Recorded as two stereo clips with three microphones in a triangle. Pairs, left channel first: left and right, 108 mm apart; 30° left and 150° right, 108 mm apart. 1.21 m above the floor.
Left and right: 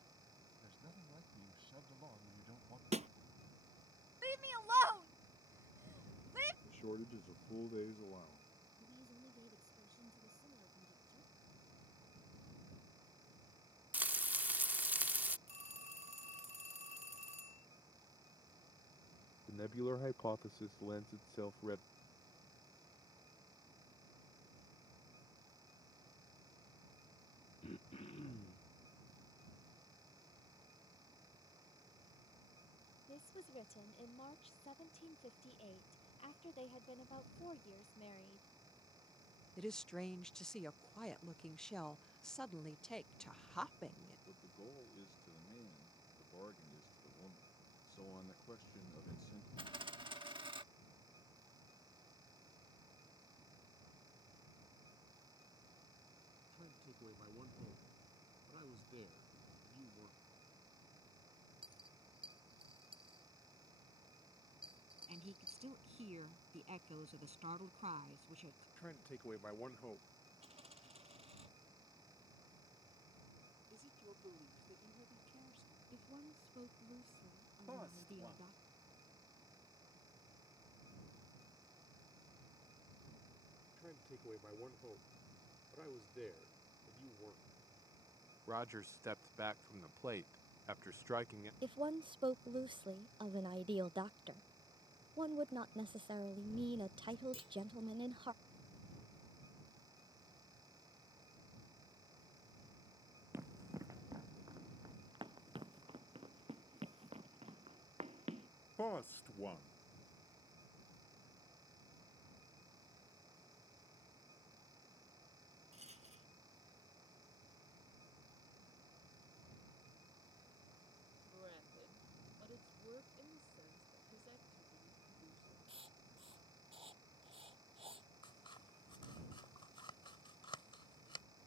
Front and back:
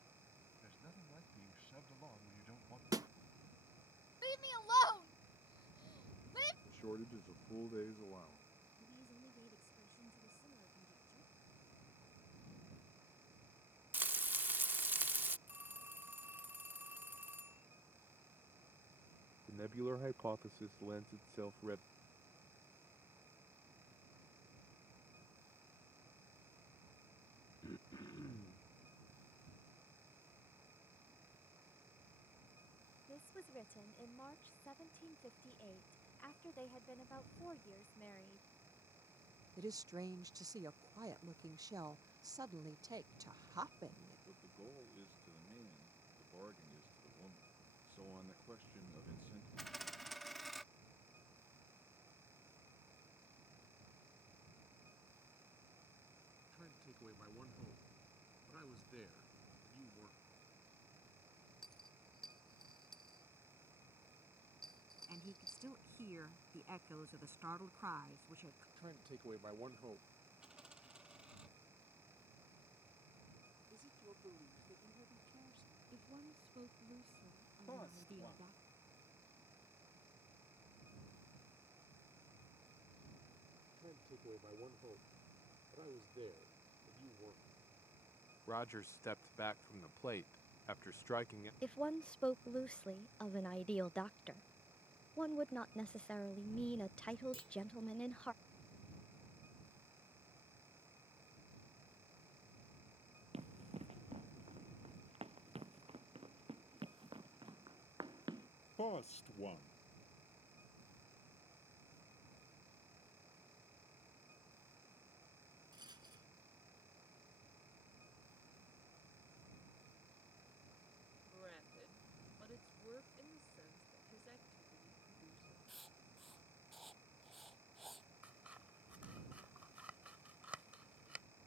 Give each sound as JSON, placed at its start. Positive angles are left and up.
{"t": 0.6, "sound": "a man speaking", "azimuth_deg": -50}
{"t": 2.9, "sound": "a snare drum", "azimuth_deg": -90}
{"t": 4.2, "sound": "a shout", "azimuth_deg": -25}
{"t": 6.7, "sound": "a man speaking", "azimuth_deg": 95}
{"t": 8.8, "sound": "a woman speaking", "azimuth_deg": -35}
{"t": 13.9, "sound": "frying", "azimuth_deg": -125}
{"t": 15.5, "sound": "a phone ringing", "azimuth_deg": -75}
{"t": 19.5, "sound": "a man speaking", "azimuth_deg": 145}
{"t": 27.6, "sound": "throat clearing", "azimuth_deg": 75}
{"t": 33.1, "sound": "a woman speaking", "azimuth_deg": 100}
{"t": 39.6, "sound": "a woman speaking", "azimuth_deg": 175}
{"t": 44.3, "sound": "a man speaking", "azimuth_deg": 140}
{"t": 49.6, "sound": "a dropped coin", "azimuth_deg": -60}
{"t": 56.5, "sound": "a man speaking", "azimuth_deg": -60}
{"t": 61.6, "sound": "a dropped coin", "azimuth_deg": -55}
{"t": 65.1, "sound": "a woman speaking", "azimuth_deg": -80}
{"t": 68.8, "sound": "a man speaking", "azimuth_deg": 165}
{"t": 70.4, "sound": "a dropped coin", "azimuth_deg": -65}
{"t": 73.7, "sound": "a woman speaking", "azimuth_deg": -105}
{"t": 75.9, "sound": "a woman speaking", "azimuth_deg": -120}
{"t": 77.7, "sound": "a man speaking", "azimuth_deg": -30}
{"t": 83.8, "sound": "a man speaking", "azimuth_deg": 180}
{"t": 88.5, "sound": "a man speaking", "azimuth_deg": -35}
{"t": 91.6, "sound": "a woman speaking", "azimuth_deg": -50}
{"t": 97.3, "sound": "a clunk", "azimuth_deg": -120}
{"t": 103.3, "sound": "running footsteps", "azimuth_deg": -155}
{"t": 108.8, "sound": "a man speaking", "azimuth_deg": 20}
{"t": 115.7, "sound": "a rattle", "azimuth_deg": -100}
{"t": 121.3, "sound": "a woman speaking", "azimuth_deg": -60}
{"t": 125.7, "sound": "writing", "azimuth_deg": -60}
{"t": 128.2, "sound": "scissors", "azimuth_deg": 135}